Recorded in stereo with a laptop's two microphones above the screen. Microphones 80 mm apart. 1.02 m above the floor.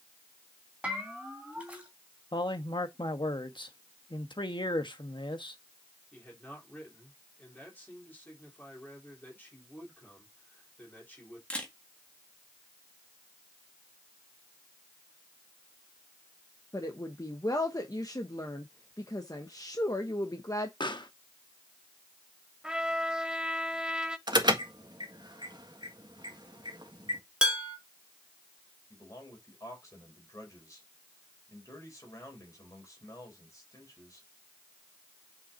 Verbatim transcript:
Polly, mark my words. In three years from this... He had not written, and that seemed to signify rather that she would come than that she would... But it would be well that you should learn, because I'm sure you will be glad... You belong with the oxen and the drudges, in dirty surroundings among smells and stenches.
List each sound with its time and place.
0.8 s a bell: 15° right (ahead or behind), 3 m
2.3 s a man speaking: 80° left, 1.2 m
6.1 s a man speaking: 20° left (ahead or behind), 3.5 m
11.5 s a camera shutter: 15° left (ahead or behind), 1.7 m
16.7 s a woman speaking: 50° left (ahead or behind), 1.0 m
20.8 s a pop: 75° left (ahead or behind), 0.9 m
22.6 s a trumpet: 10° right (ahead or behind), 0.8 m
24.3 s an alarm: 65° right (ahead or behind), 1.6 m
27.4 s dishes clattering: 10° right (ahead or behind), 1.5 m
28.9 s a man speaking: 45° left (ahead or behind), 4 m